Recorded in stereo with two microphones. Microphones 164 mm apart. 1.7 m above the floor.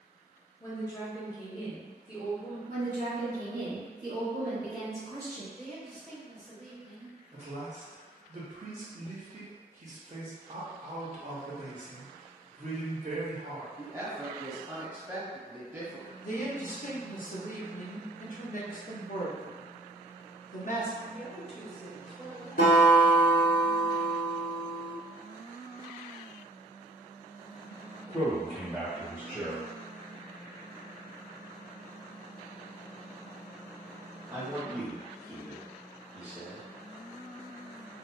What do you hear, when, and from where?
0.6 s a woman speaking: 20° left (ahead or behind), 0.9 m
2.7 s a woman speaking: 65° right (ahead or behind), 1.3 m
5.5 s a man speaking: centre (ahead or behind), 1.2 m
7.3 s a man speaking: 50° right (ahead or behind), 0.7 m
13.8 s a woman speaking: 5° right (ahead or behind), 0.7 m
16.2 s a man speaking: 55° left (ahead or behind), 0.6 m
21.0 s a woman speaking: centre (ahead or behind), 0.6 m
22.6 s a guitar: 55° left (ahead or behind), 1.0 m
28.1 s a man speaking: 10° right (ahead or behind), 1.2 m
34.3 s a man speaking: 10° right (ahead or behind), 0.7 m